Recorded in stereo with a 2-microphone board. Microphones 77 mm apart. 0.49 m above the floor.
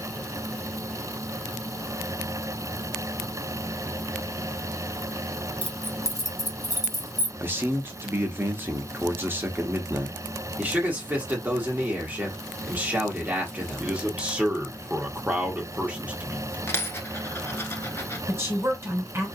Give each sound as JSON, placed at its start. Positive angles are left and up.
{"t": 5.6, "sound": "keys jangling", "side_deg": 15, "distance_m": 0.8}
{"t": 7.4, "sound": "a man speaking", "side_deg": -30, "distance_m": 0.9}
{"t": 10.6, "sound": "a man speaking", "side_deg": -25, "distance_m": 1.3}
{"t": 13.8, "sound": "a man speaking", "side_deg": -15, "distance_m": 1.0}
{"t": 16.7, "sound": "a dropped coin", "side_deg": 35, "distance_m": 1.1}
{"t": 18.3, "sound": "a woman speaking", "side_deg": -30, "distance_m": 1.9}